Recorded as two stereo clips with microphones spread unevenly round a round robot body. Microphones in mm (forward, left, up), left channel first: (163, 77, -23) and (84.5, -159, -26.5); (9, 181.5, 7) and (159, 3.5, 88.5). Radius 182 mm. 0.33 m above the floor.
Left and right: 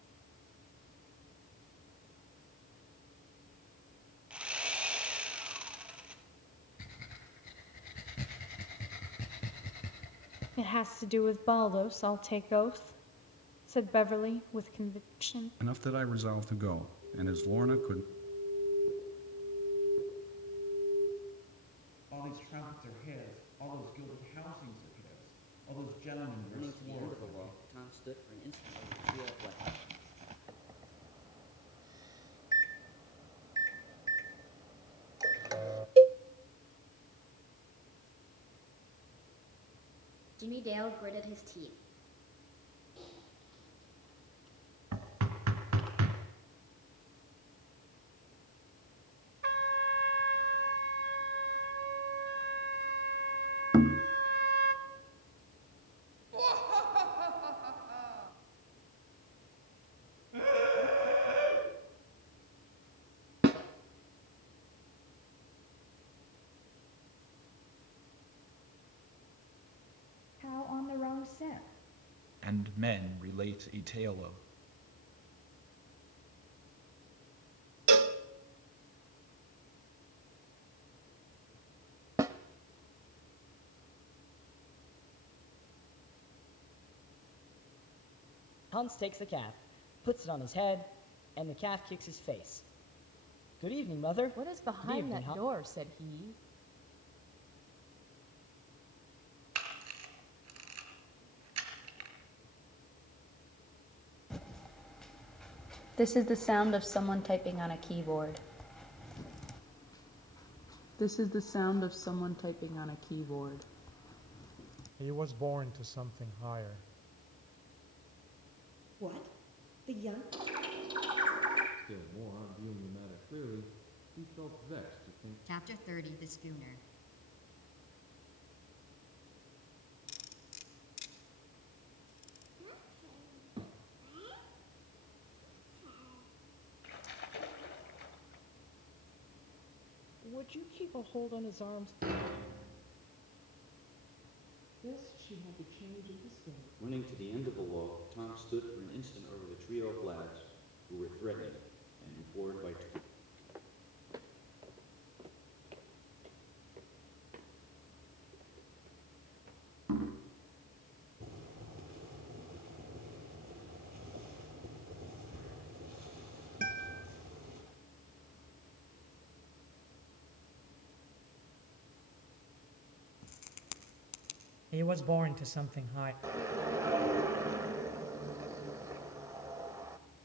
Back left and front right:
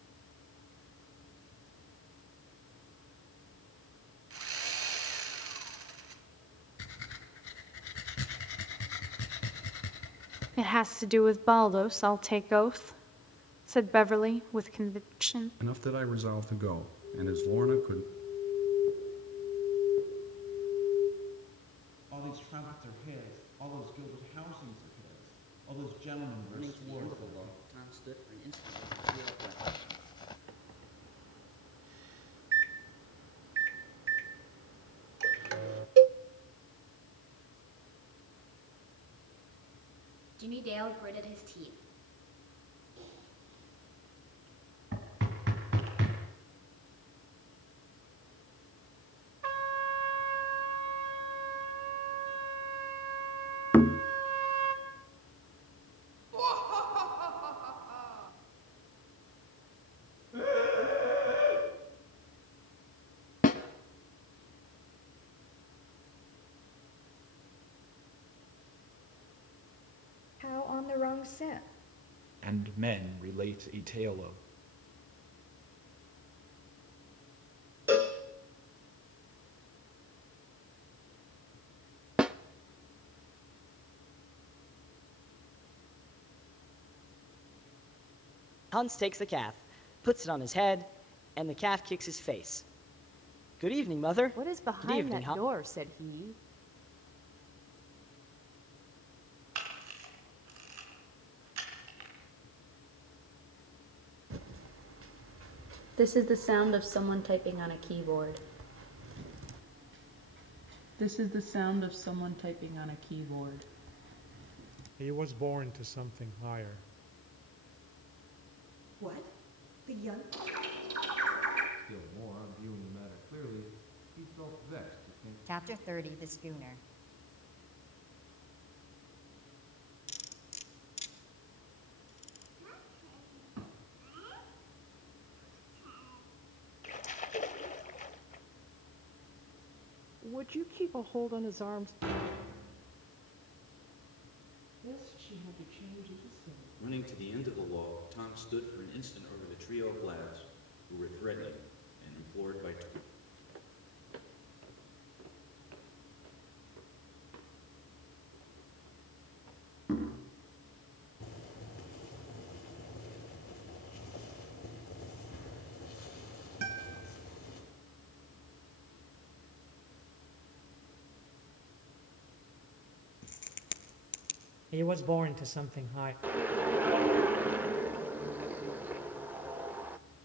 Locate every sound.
4.3 s sawing: 25° right, 3 m
6.8 s breathing: 140° left, 3 m
10.6 s a woman speaking: 90° left, 1.0 m
15.6 s a man speaking: 100° right, 1.4 m
17.0 s an alarm: 160° right, 5 m
22.1 s a woman speaking: 15° left, 6.5 m
26.5 s a man speaking: 10° right, 7.5 m
28.5 s tapping: 175° right, 0.8 m
30.5 s a microwave: 45° right, 1.4 m
36.0 s a cowbell: 50° right, 0.6 m
40.4 s a woman speaking: 30° right, 5.5 m
43.0 s typing on a keyboard: 20° right, 8.5 m
44.9 s knocking: 110° right, 3 m
49.4 s a trumpet: 65° right, 2.5 m
53.7 s knocking: 175° right, 0.7 m
56.3 s laughter: 70° right, 1.7 m
60.3 s a scream: 135° right, 5.5 m
63.4 s a snare drum: 175° right, 1.0 m
70.4 s a woman speaking: 135° left, 1.9 m
72.4 s a man speaking: 115° right, 1.2 m
77.9 s a cowbell: 135° right, 1.2 m
82.2 s a snare drum: 170° right, 0.7 m
88.7 s a man speaking: 110° left, 0.9 m
94.4 s a woman speaking: 160° right, 1.0 m
99.5 s a camera shutter: 95° right, 4.5 m
104.3 s typing on a keyboard: 15° right, 1.7 m
109.2 s typing on a keyboard: 5° right, 1.6 m
115.0 s a man speaking: 90° right, 0.9 m
119.0 s a woman speaking: 45° right, 7.5 m
120.3 s a bird: 40° right, 6 m
121.8 s a man speaking: 40° right, 4.5 m
125.5 s a woman speaking: 40° left, 3 m
130.1 s cutlery clinking: 70° left, 3 m
132.6 s a child speaking: 40° right, 4 m
136.8 s a splash: 120° left, 1.5 m
140.2 s a woman speaking: 70° left, 0.9 m
142.0 s dishes clattering: 55° right, 9 m
144.8 s a woman speaking: 30° right, 8 m
146.8 s a man speaking: 160° left, 7.5 m
152.9 s footsteps: 25° right, 3 m; by 159.6 s 60° right, 5 m
159.9 s knocking: 140° right, 8 m
161.2 s boiling: 175° right, 8 m
166.6 s a guitar: 55° right, 2.5 m
173.2 s a crack: 85° left, 1.6 m
174.7 s a man speaking: 115° right, 1.6 m
176.2 s a whoosh: 170° right, 1.3 m